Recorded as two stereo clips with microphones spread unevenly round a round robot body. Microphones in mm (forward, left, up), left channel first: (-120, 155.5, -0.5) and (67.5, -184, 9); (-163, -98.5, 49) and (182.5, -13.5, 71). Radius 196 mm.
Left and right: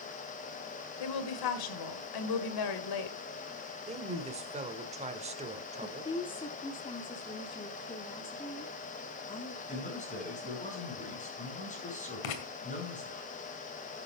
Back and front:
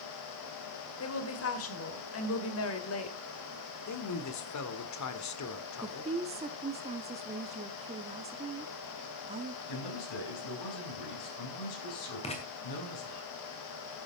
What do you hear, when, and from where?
1.0 s a woman speaking: 145° left, 1.7 m
3.9 s a man speaking: 135° right, 1.4 m
5.8 s a woman speaking: 65° left, 0.7 m
9.7 s a man speaking: 170° right, 4.5 m
12.2 s writing: 120° left, 2 m